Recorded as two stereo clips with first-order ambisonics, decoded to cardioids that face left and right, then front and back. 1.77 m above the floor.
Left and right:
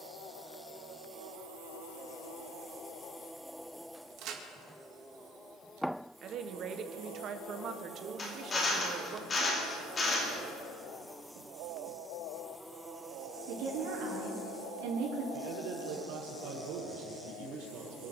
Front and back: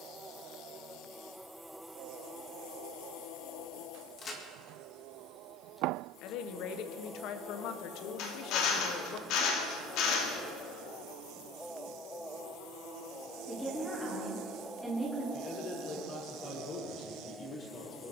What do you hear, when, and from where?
4.2 s a crack: 60° right, 2.5 m
6.2 s a woman speaking: 35° right, 1.1 m
8.2 s a drill: 25° left, 2.5 m
13.5 s a woman speaking: 85° right, 5.5 m
15.3 s a man speaking: 55° right, 6.5 m